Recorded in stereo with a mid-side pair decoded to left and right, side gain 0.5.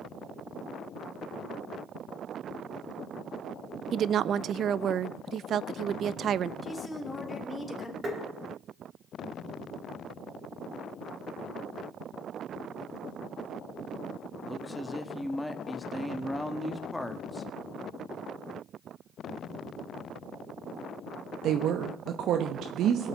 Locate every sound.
3.9 s a woman speaking: 55° right, 0.5 m
6.6 s a woman speaking: 15° left, 3 m
8.0 s tapping: 30° right, 4 m
14.5 s a man speaking: 10° left, 1.6 m
21.4 s a woman speaking: 65° right, 0.9 m